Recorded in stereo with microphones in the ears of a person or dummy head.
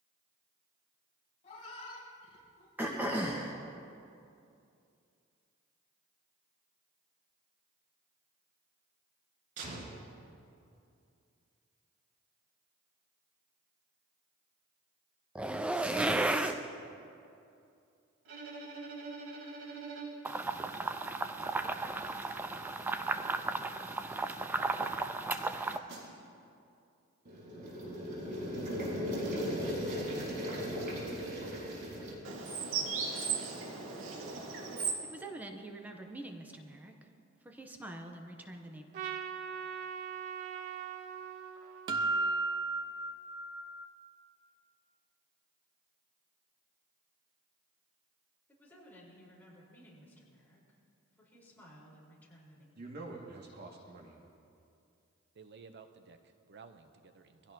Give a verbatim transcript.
Meeting Mister Merrick, for he smiled and returned the name. It was evident he remembered meeting Mister Merrick, for he smiled and returned the name. You know it has cost money. They lay about the deck, growling together in talk.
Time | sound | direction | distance
1.4 | a cat meowing | 40° left (ahead or behind) | 3.5 m
2.8 | throat clearing | 10° right (ahead or behind) | 1.8 m
9.6 | a gunshot | 45° right (ahead or behind) | 4 m
15.3 | a zipper | 10° right (ahead or behind) | 0.6 m
18.2 | a violin | 75° right (ahead or behind) | 3.5 m
20.2 | boiling | 10° right (ahead or behind) | 0.6 m
25.9 | a snare drum | 70° right (ahead or behind) | 5.5 m
27.2 | boiling | 55° right (ahead or behind) | 5.5 m
32.2 | a bird | 75° right (ahead or behind) | 3 m
35.0 | a woman speaking | 10° right (ahead or behind) | 1.0 m
38.9 | a trumpet | 35° right (ahead or behind) | 0.5 m
41.9 | a guitar | 25° right (ahead or behind) | 0.8 m
48.5 | a woman speaking | 10° left (ahead or behind) | 5 m
52.8 | a man speaking | 50° right (ahead or behind) | 2.5 m
55.4 | a man speaking | 55° right (ahead or behind) | 1.0 m